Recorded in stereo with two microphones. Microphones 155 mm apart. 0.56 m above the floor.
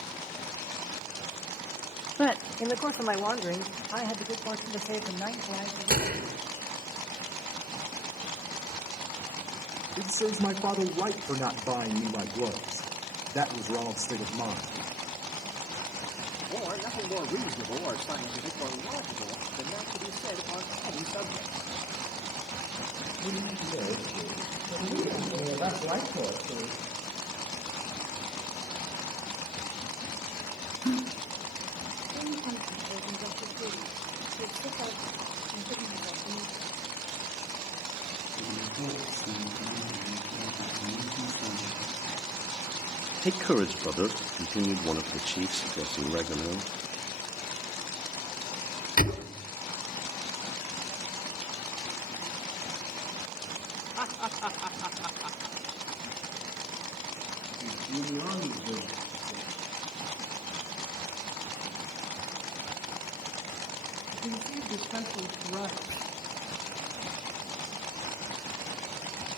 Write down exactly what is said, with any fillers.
But in the course of my wanderings, I had the good fortune to stay for ninety nights. It serves my father right for not buying me my gloves. That was Rolf's state of mind. Or nothing more reasonable or scientific or logical than that to be said on any subject. Yeah, that's right for it, too. Take courage, brother, continued one of the chiefs, addressing Ragueneau.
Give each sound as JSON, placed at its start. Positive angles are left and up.
{"t": 2.2, "sound": "a man speaking", "side_deg": 5, "distance_m": 0.6}
{"t": 5.9, "sound": "a gunshot", "side_deg": -75, "distance_m": 1.5}
{"t": 10.0, "sound": "a man speaking", "side_deg": -15, "distance_m": 1.3}
{"t": 16.5, "sound": "a man speaking", "side_deg": 25, "distance_m": 1.4}
{"t": 23.2, "sound": "a man speaking", "side_deg": 30, "distance_m": 3.0}
{"t": 24.9, "sound": "a woman speaking", "side_deg": -25, "distance_m": 2.5}
{"t": 30.8, "sound": "a gasp", "side_deg": 30, "distance_m": 4.5}
{"t": 32.1, "sound": "a woman speaking", "side_deg": -50, "distance_m": 1.1}
{"t": 38.4, "sound": "a man speaking", "side_deg": -40, "distance_m": 6.0}
{"t": 43.2, "sound": "a man speaking", "side_deg": 5, "distance_m": 0.7}
{"t": 49.0, "sound": "a door slam", "side_deg": 65, "distance_m": 2.5}
{"t": 54.0, "sound": "laughter", "side_deg": 5, "distance_m": 1.5}
{"t": 57.6, "sound": "a man speaking", "side_deg": -15, "distance_m": 4.0}
{"t": 64.1, "sound": "a woman speaking", "side_deg": -5, "distance_m": 4.5}
{"t": 65.9, "sound": "whispering", "side_deg": 25, "distance_m": 1.1}